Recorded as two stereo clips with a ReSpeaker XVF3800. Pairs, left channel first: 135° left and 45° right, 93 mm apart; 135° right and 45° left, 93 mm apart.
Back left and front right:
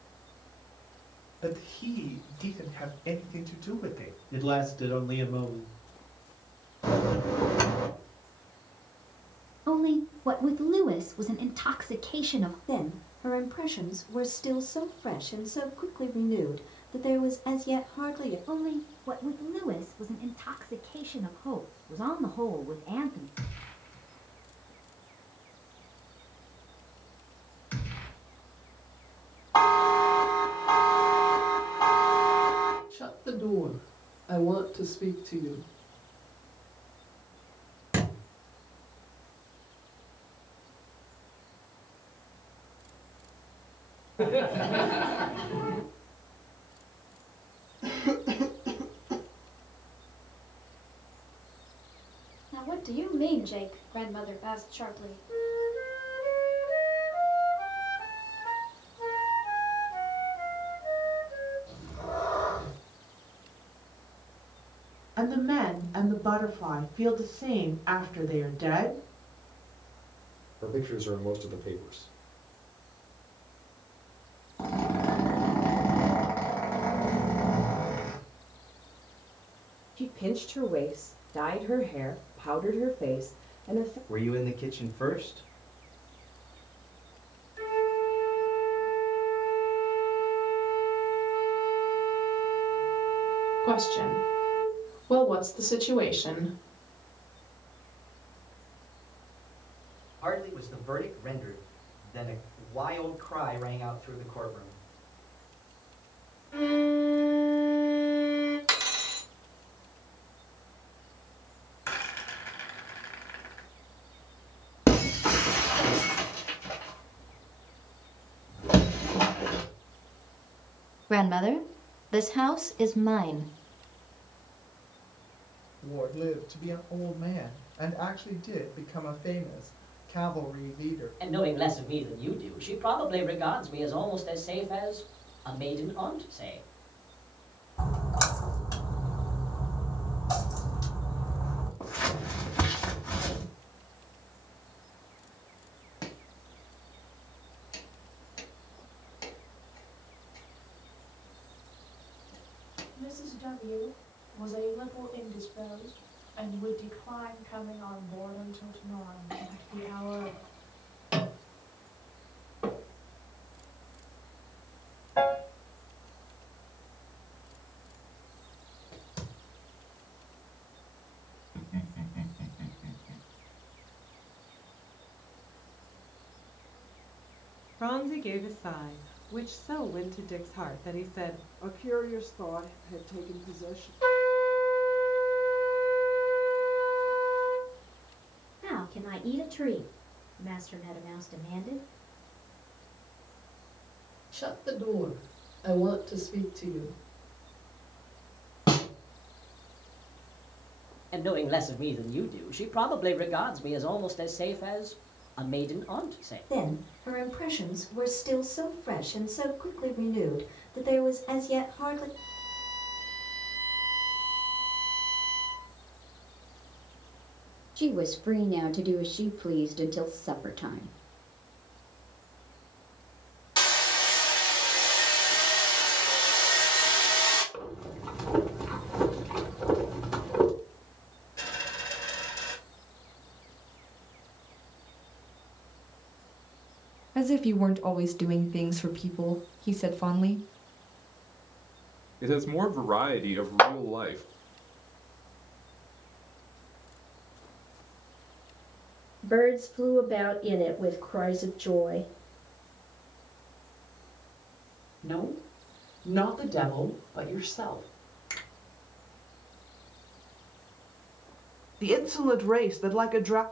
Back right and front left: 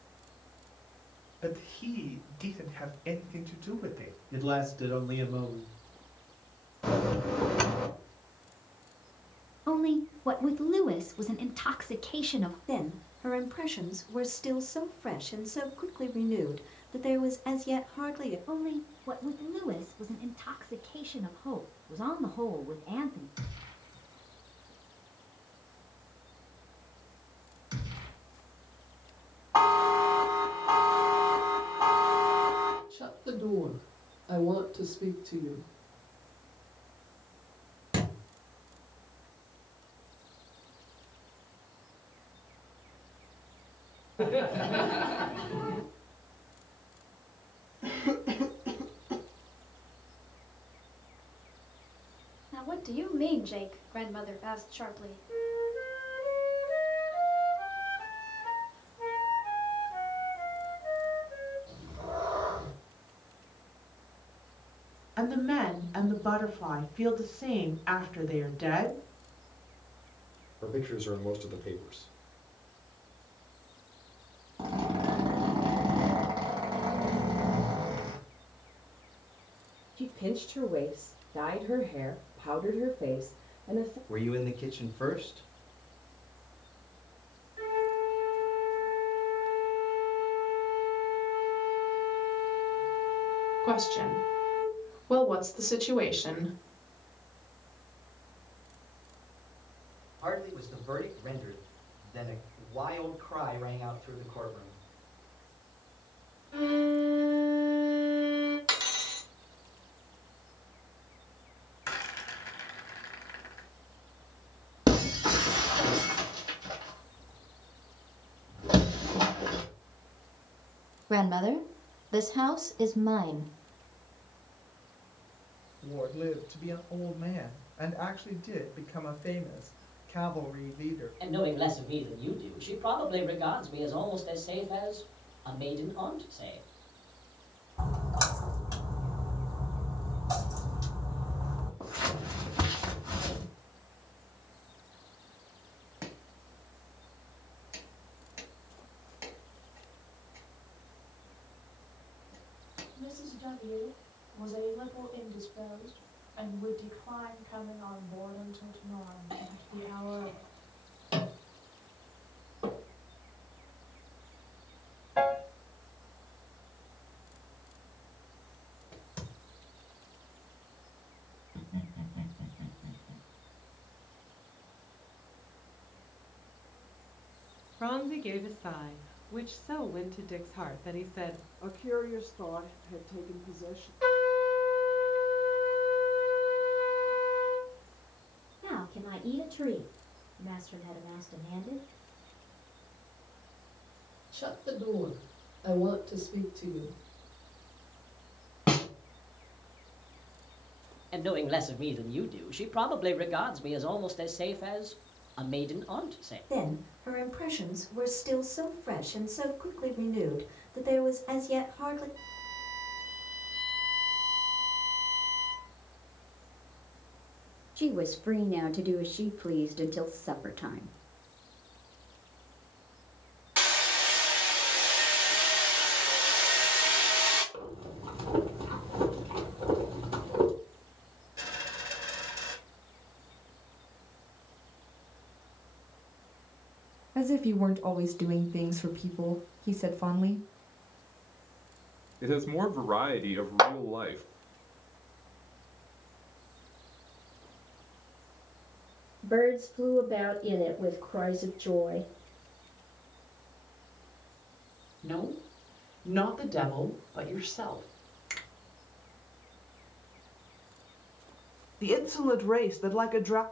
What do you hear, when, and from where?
1.4 s a man speaking: 160° left, 1.7 m; by 4.2 s 85° left, 1.3 m
4.3 s a man speaking: 95° left, 1.2 m
6.8 s a bell: 140° left, 1.3 m
9.7 s a woman speaking: 55° right, 0.6 m
12.7 s a woman speaking: 140° left, 0.7 m
18.5 s a woman speaking: straight ahead, 0.5 m
23.4 s a gunshot: 70° left, 1.1 m
29.5 s a buzzer: 95° left, 1.1 m
32.9 s a woman speaking: 70° left, 1.6 m
37.9 s a thud: 15° left, 1.1 m
44.2 s laughter: 170° left, 0.9 m
47.8 s a cough: 15° right, 1.3 m
52.5 s a woman speaking: 145° left, 1.3 m
55.3 s a flute: 155° left, 1.5 m
61.7 s a cat meowing: 85° left, 1.7 m
65.2 s a woman speaking: 40° right, 1.1 m
70.6 s a man speaking: 60° right, 0.9 m
74.6 s a zipper: 70° left, 1.9 m
80.0 s a woman speaking: 55° left, 1.0 m
84.1 s a man speaking: 145° left, 0.8 m
87.6 s a flute: 75° left, 2 m
93.6 s a woman speaking: 140° left, 1.4 m
100.2 s a man speaking: 80° left, 2 m
106.5 s a violin: 75° left, 1.4 m
108.7 s cutlery clinking: 5° left, 1.0 m
111.9 s a rattle: straight behind, 0.9 m
114.9 s breaking glass: 75° left, 1.6 m
121.1 s a woman speaking: 35° left, 0.6 m
125.8 s a woman speaking: 165° left, 0.9 m
131.2 s a man speaking: 30° left, 1.8 m
137.8 s a splash: 90° left, 2 m
141.8 s scissors: 75° left, 2 m
146.0 s chopping: 100° left, 1.1 m
153.0 s a woman speaking: 90° left, 2.5 m
159.3 s a clink: 30° left, 1.4 m
165.2 s a piano: 120° left, 0.7 m
168.9 s a crack: 155° left, 1.0 m
171.6 s laughter: 70° left, 1.9 m
177.8 s a woman speaking: 160° left, 0.6 m
181.6 s a woman speaking: 175° left, 0.5 m
184.0 s a trumpet: 130° left, 1.4 m
188.6 s a woman speaking: 60° left, 1.3 m
194.3 s a woman speaking: 35° left, 1.8 m
198.7 s a snare drum: 150° left, 1.2 m
201.1 s a man speaking: 120° left, 0.6 m
206.5 s a woman speaking: 100° left, 1.7 m
212.2 s a violin: straight ahead, 0.8 m
217.8 s a woman speaking: 20° right, 0.7 m
223.6 s hammering: 110° left, 1.3 m
227.5 s breathing: 40° left, 1.1 m
231.4 s a dropped coin: 90° left, 1.3 m
237.2 s a woman speaking: 50° left, 0.6 m
242.2 s a man speaking: 10° right, 0.5 m
243.6 s a clap: 70° left, 0.5 m
249.2 s a woman speaking: 35° left, 1.1 m
255.0 s a woman speaking: 145° left, 1.6 m
258.3 s a finger snap: 135° left, 1.2 m
261.8 s a woman speaking: 100° right, 0.7 m